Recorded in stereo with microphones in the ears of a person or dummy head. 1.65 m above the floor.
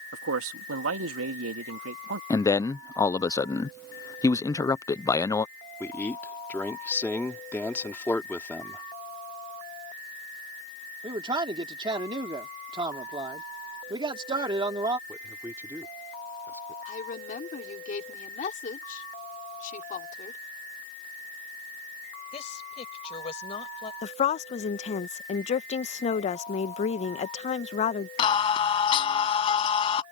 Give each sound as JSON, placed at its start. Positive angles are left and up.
{"t": 0.1, "sound": "a man speaking", "side_deg": -80}
{"t": 2.3, "sound": "a man speaking", "side_deg": 10}
{"t": 5.8, "sound": "a man speaking", "side_deg": 20}
{"t": 11.0, "sound": "a man speaking", "side_deg": -20}
{"t": 15.1, "sound": "a man speaking", "side_deg": -5}
{"t": 16.9, "sound": "a woman speaking", "side_deg": 55}
{"t": 22.3, "sound": "a woman speaking", "side_deg": 45}
{"t": 24.0, "sound": "a woman speaking", "side_deg": 30}
{"t": 28.2, "sound": "singing", "side_deg": 35}